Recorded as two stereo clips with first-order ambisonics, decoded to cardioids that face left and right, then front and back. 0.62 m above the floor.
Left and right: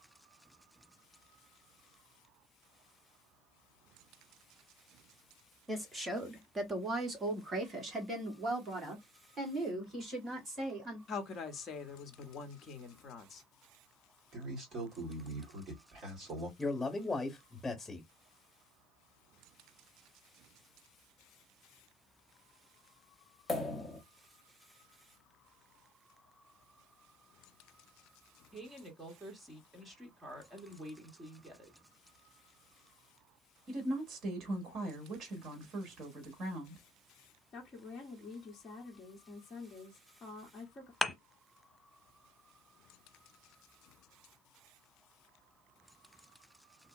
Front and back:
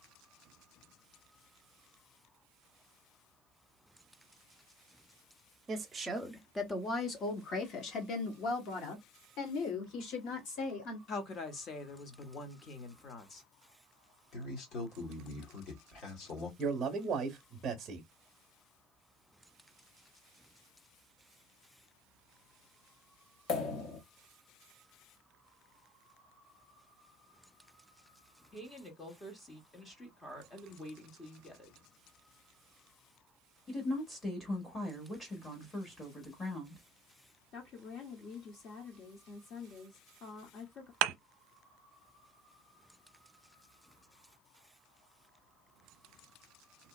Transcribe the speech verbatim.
This showed that the wise old crayfish had been well brought up and knew he should not say un- How could I say there was but one king in France? Very stealthily we heard it pass along. Your loving wife, Betsy. Paying a nickel for a seat in a streetcar and then waiting till you get it. He did not stay to inquire which had gone first over the ground. Doctor Brand would read you Saturdays and Sundays. Ah, uh, I forgot.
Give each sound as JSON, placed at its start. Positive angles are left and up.
{"t": 5.7, "sound": "a woman speaking", "azimuth_deg": -160, "distance_m": 0.8}
{"t": 11.1, "sound": "a woman speaking", "azimuth_deg": 45, "distance_m": 0.9}
{"t": 14.3, "sound": "a man speaking", "azimuth_deg": -30, "distance_m": 2.0}
{"t": 16.6, "sound": "a man speaking", "azimuth_deg": 160, "distance_m": 0.9}
{"t": 23.5, "sound": "a pop", "azimuth_deg": 15, "distance_m": 0.9}
{"t": 28.5, "sound": "a woman speaking", "azimuth_deg": -40, "distance_m": 1.0}
{"t": 33.7, "sound": "a woman speaking", "azimuth_deg": -60, "distance_m": 1.2}
{"t": 37.5, "sound": "a woman speaking", "azimuth_deg": 30, "distance_m": 1.0}
{"t": 41.0, "sound": "a thud", "azimuth_deg": 175, "distance_m": 0.7}